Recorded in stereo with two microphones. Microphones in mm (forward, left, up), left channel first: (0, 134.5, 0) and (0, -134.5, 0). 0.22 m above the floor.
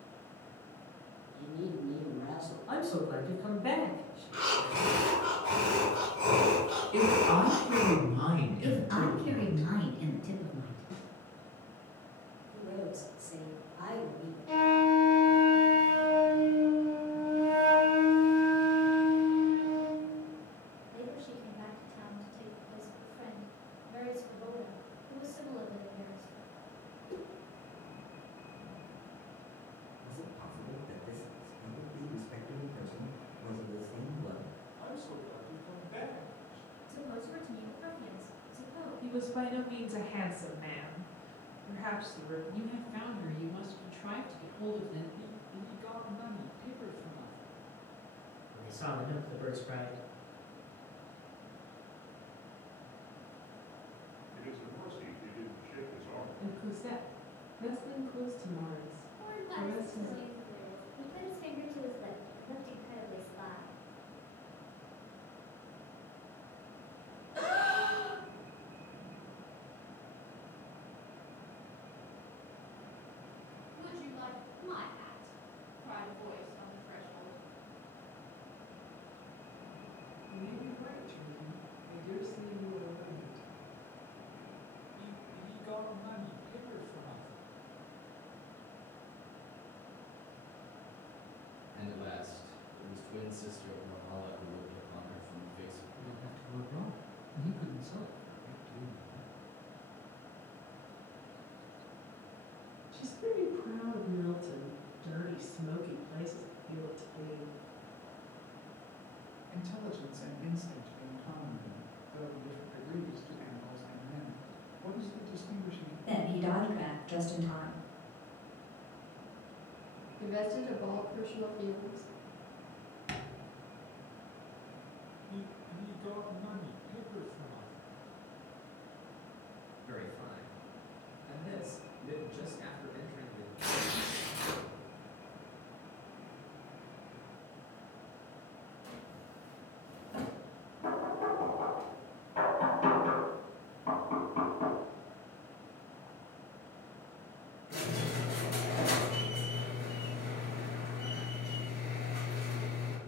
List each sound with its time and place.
1.3 s a man speaking: 40° left (ahead or behind), 1.4 m
2.7 s a man speaking: 20° left (ahead or behind), 2.0 m
4.3 s breathing: 50° left (ahead or behind), 2.0 m
6.9 s a woman speaking: 50° left (ahead or behind), 1.8 m
8.6 s a woman speaking: 35° left (ahead or behind), 1.6 m
10.9 s a snare drum: 60° left (ahead or behind), 1.0 m
12.5 s a woman speaking: 5° right (ahead or behind), 1.1 m
14.5 s a flute: 15° left (ahead or behind), 1.6 m
20.9 s a woman speaking: 10° right (ahead or behind), 1.3 m
27.1 s a whoosh: 35° left (ahead or behind), 0.7 m
30.0 s a man speaking: 5° right (ahead or behind), 1.3 m
34.8 s a man speaking: 20° left (ahead or behind), 1.4 m
36.9 s a woman speaking: 40° left (ahead or behind), 1.6 m
39.0 s a woman speaking: 20° left (ahead or behind), 1.9 m
42.5 s a woman speaking: 30° left (ahead or behind), 1.8 m
45.2 s a man speaking: 30° left (ahead or behind), 1.7 m
48.5 s a man speaking: 40° left (ahead or behind), 1.9 m
54.3 s a man speaking: 5° left (ahead or behind), 1.5 m
56.4 s a woman speaking: 10° right (ahead or behind), 1.6 m
59.2 s a woman speaking: 15° left (ahead or behind), 1.3 m
61.0 s a woman speaking: 25° left (ahead or behind), 1.2 m
67.3 s a gasp: 5° left (ahead or behind), 1.0 m
73.8 s a woman speaking: 25° left (ahead or behind), 1.8 m
80.3 s a woman speaking: 35° left (ahead or behind), 1.6 m
85.0 s a man speaking: 15° left (ahead or behind), 1.6 m
91.7 s a man speaking: 30° left (ahead or behind), 1.8 m
96.0 s a man speaking: 45° left (ahead or behind), 1.9 m
102.9 s a woman speaking: 20° right (ahead or behind), 1.7 m
109.5 s a man speaking: 5° left (ahead or behind), 1.1 m
116.1 s a woman speaking: 25° left (ahead or behind), 1.5 m
120.2 s a woman speaking: 40° left (ahead or behind), 1.4 m
123.1 s tapping: 40° right (ahead or behind), 0.5 m
125.3 s a man speaking: 25° right (ahead or behind), 1.1 m
129.9 s a man speaking: 45° left (ahead or behind), 1.7 m
133.6 s tearing paper: 40° left (ahead or behind), 1.5 m
138.8 s a drawer: 70° left (ahead or behind), 1.1 m
140.8 s knocking: 25° left (ahead or behind), 1.1 m
147.7 s a squeak: 35° left (ahead or behind), 0.8 m